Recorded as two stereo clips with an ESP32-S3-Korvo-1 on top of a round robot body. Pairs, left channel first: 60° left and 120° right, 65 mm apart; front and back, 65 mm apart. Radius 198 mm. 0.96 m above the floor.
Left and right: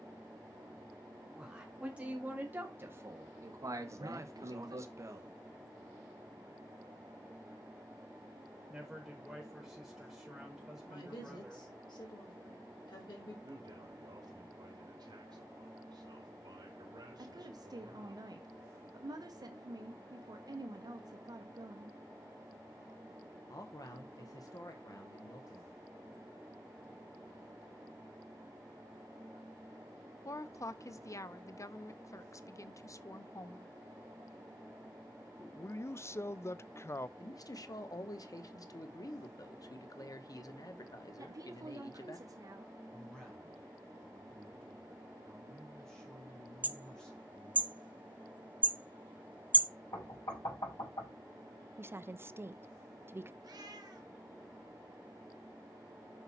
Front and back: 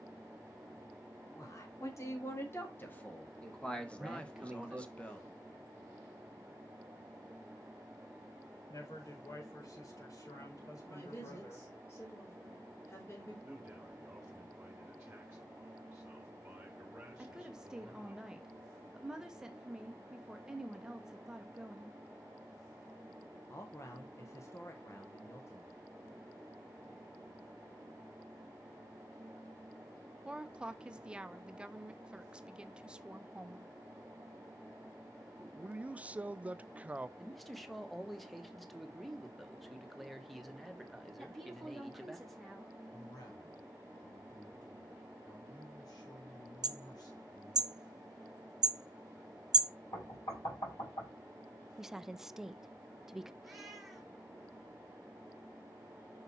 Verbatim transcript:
What do you want a doctor for? Inquired the rat. His knife was on his belt. Never did wife or sister surround husband or brother. Have been good. No doubt he often invited attacks upon himself by harassing. I could have stayed all night, but Mother sent for me before anyone else had thought of going. All ground is historic ground in Milton. Four o'clock is the hour. The government clerks begin to swarm home. Will you sell that cow? And Mister Shaw always hastens to agree with those who declare he is an advertiser that beautiful in an young age princess of now. Unravel. We will show you mercy. We sat in state to be.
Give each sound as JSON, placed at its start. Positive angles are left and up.
{"t": 1.3, "sound": "a man speaking", "azimuth_deg": -40, "distance_m": 3.5}
{"t": 3.9, "sound": "a man speaking", "azimuth_deg": -70, "distance_m": 1.8}
{"t": 8.7, "sound": "a man speaking", "azimuth_deg": -35, "distance_m": 4.5}
{"t": 10.8, "sound": "a woman speaking", "azimuth_deg": 50, "distance_m": 4.0}
{"t": 13.4, "sound": "a man speaking", "azimuth_deg": -105, "distance_m": 2.5}
{"t": 17.2, "sound": "a woman speaking", "azimuth_deg": -100, "distance_m": 1.3}
{"t": 23.5, "sound": "a man speaking", "azimuth_deg": 40, "distance_m": 1.4}
{"t": 30.2, "sound": "a woman speaking", "azimuth_deg": 105, "distance_m": 0.8}
{"t": 35.4, "sound": "a man speaking", "azimuth_deg": 110, "distance_m": 0.5}
{"t": 37.2, "sound": "a man speaking", "azimuth_deg": 90, "distance_m": 1.4}
{"t": 41.2, "sound": "a woman speaking", "azimuth_deg": -85, "distance_m": 2.5}
{"t": 42.9, "sound": "a man speaking", "azimuth_deg": -20, "distance_m": 4.5}
{"t": 46.6, "sound": "hammering", "azimuth_deg": 175, "distance_m": 0.9}
{"t": 49.9, "sound": "knocking", "azimuth_deg": 35, "distance_m": 5.5}
{"t": 51.8, "sound": "a woman speaking", "azimuth_deg": -100, "distance_m": 0.7}
{"t": 53.4, "sound": "a cat meowing", "azimuth_deg": -90, "distance_m": 3.5}